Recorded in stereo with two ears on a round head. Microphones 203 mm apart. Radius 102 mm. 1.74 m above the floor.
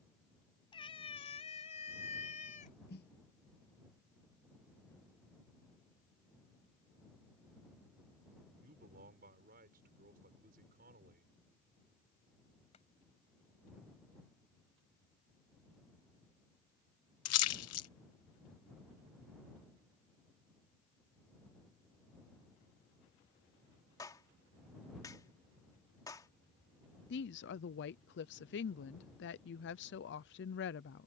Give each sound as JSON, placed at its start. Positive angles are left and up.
{"t": 0.7, "sound": "a cat meowing", "side_deg": 25}
{"t": 2.9, "sound": "a snare drum", "side_deg": 50}
{"t": 8.6, "sound": "a man speaking", "side_deg": -40}
{"t": 12.7, "sound": "chopping", "side_deg": 30}
{"t": 17.2, "sound": "a splash", "side_deg": 80}
{"t": 24.0, "sound": "a clap", "side_deg": 15}
{"t": 27.1, "sound": "a woman speaking", "side_deg": 50}